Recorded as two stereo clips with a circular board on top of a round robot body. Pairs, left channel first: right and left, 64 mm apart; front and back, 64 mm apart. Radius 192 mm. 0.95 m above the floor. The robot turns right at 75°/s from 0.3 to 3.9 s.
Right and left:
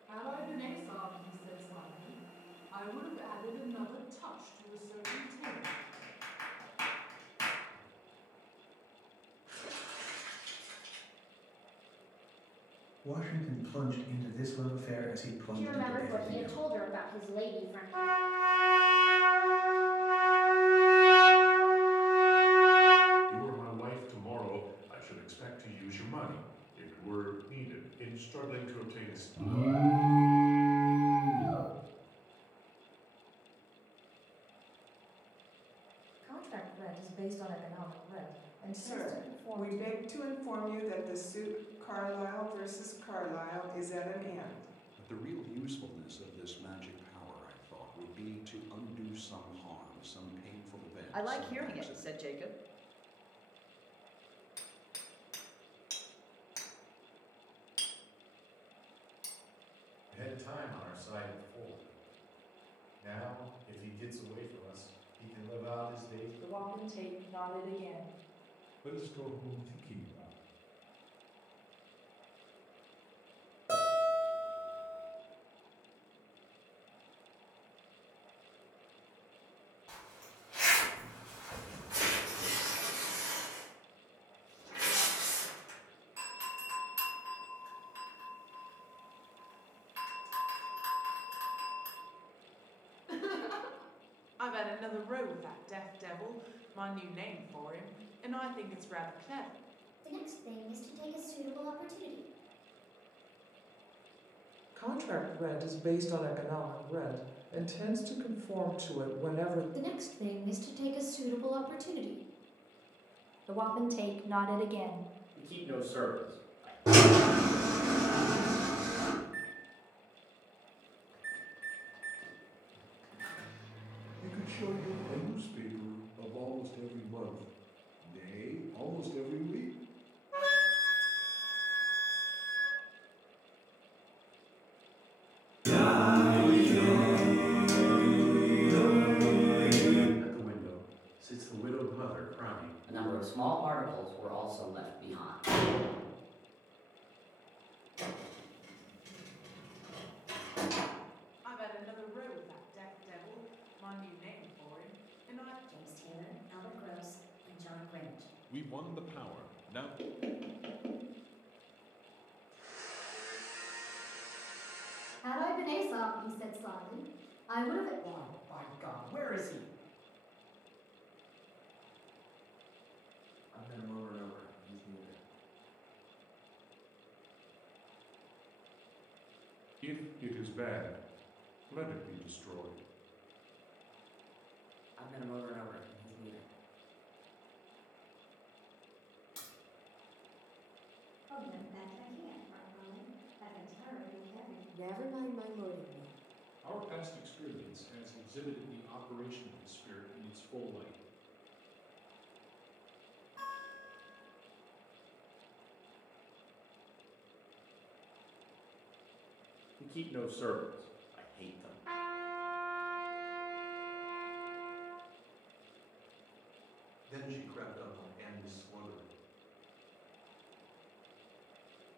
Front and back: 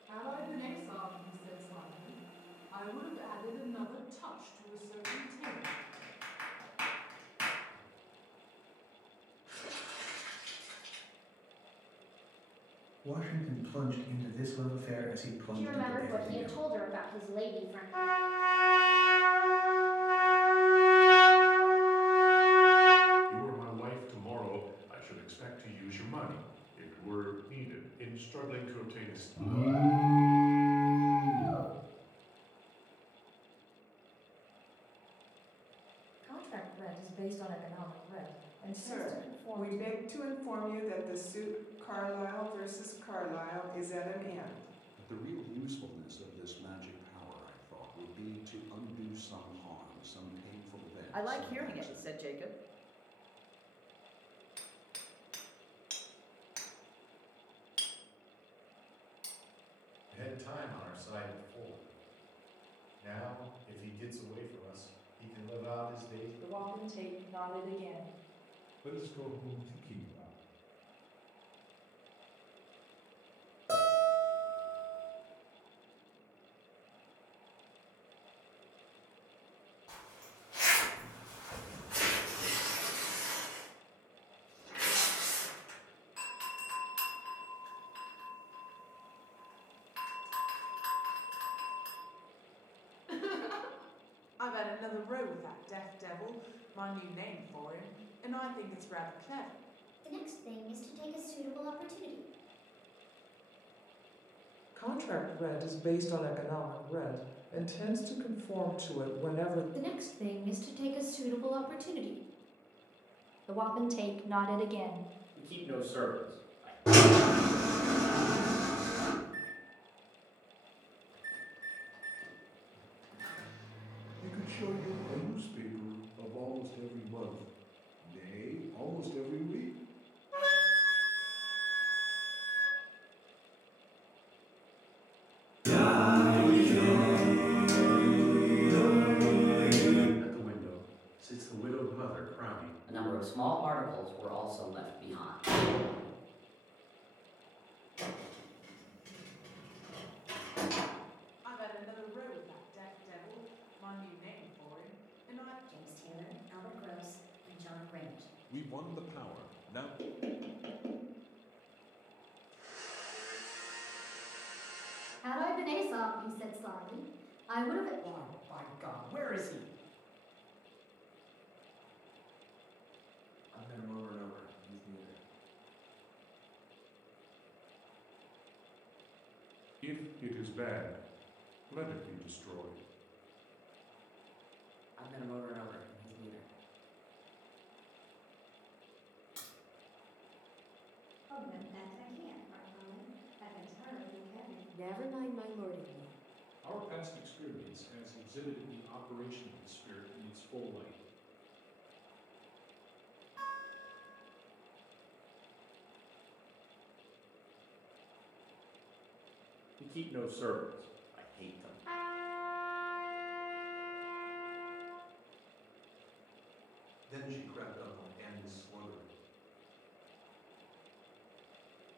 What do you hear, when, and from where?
0.1 s a woman speaking: 170° left, 1.9 m; by 5.7 s 80° left, 1.9 m
5.0 s a clap: 115° right, 1.5 m
7.7 s crumpling: 95° left, 1.2 m
13.0 s a man speaking: 120° right, 1.2 m
15.5 s a woman speaking: 90° right, 0.7 m
17.9 s a trumpet: 90° left, 1.5 m
23.3 s a man speaking: 65° right, 1.2 m
29.4 s an alarm: 50° left, 0.7 m
36.2 s a woman speaking: 50° left, 1.1 m
38.7 s a woman speaking: 55° right, 0.9 m
45.0 s a man speaking: straight behind, 0.6 m
51.1 s a woman speaking: 150° left, 0.7 m
54.6 s hammering: 70° right, 1.1 m
60.1 s a man speaking: 125° left, 1.9 m
66.4 s a woman speaking: 130° right, 0.8 m
68.8 s a man speaking: 45° right, 0.9 m
73.7 s a guitar: 135° left, 1.4 m
79.9 s a zipper: 15° right, 0.8 m
81.9 s tearing paper: 75° left, 1.7 m
86.2 s a doorbell: 105° left, 1.9 m
93.1 s laughter: 75° right, 0.6 m
94.4 s a woman speaking: 15° left, 0.7 m
100.0 s a woman speaking: 80° left, 1.4 m
104.8 s a woman speaking: 50° left, 0.8 m
109.8 s a woman speaking: 115° left, 0.7 m
113.5 s a woman speaking: 115° left, 0.7 m
115.4 s a man speaking: 125° left, 1.3 m
116.9 s a drill: 85° left, 1.4 m
119.2 s a microwave: 150° left, 0.5 m
124.2 s a man speaking: 135° left, 0.7 m
130.3 s a flute: 50° right, 1.1 m
135.7 s singing: 130° left, 0.8 m
140.2 s a man speaking: 100° left, 1.8 m
142.9 s a man speaking: 85° left, 1.7 m
145.4 s a door slam: 105° right, 1.1 m
148.0 s a thud: 75° left, 1.1 m
151.4 s a woman speaking: 30° right, 0.7 m
155.7 s a woman speaking: 110° right, 1.2 m
158.5 s a man speaking: 25° right, 0.5 m
160.0 s knocking: 160° left, 0.8 m
162.5 s a blender: 135° left, 1.5 m
165.2 s a woman speaking: 105° right, 1.3 m
168.0 s a man speaking: 90° right, 1.4 m
173.5 s a man speaking: 80° right, 1.3 m
179.8 s a man speaking: 135° left, 0.9 m
185.0 s a man speaking: 140° left, 1.1 m
189.4 s a crack: 75° right, 0.8 m
191.3 s a woman speaking: 90° left, 1.1 m
194.7 s a woman speaking: 110° left, 0.6 m
196.6 s a man speaking: 130° left, 1.2 m
203.4 s a guitar: 105° left, 1.7 m
209.8 s a man speaking: 135° right, 0.6 m
211.8 s a trumpet: 55° left, 0.5 m
217.1 s a man speaking: 135° left, 1.3 m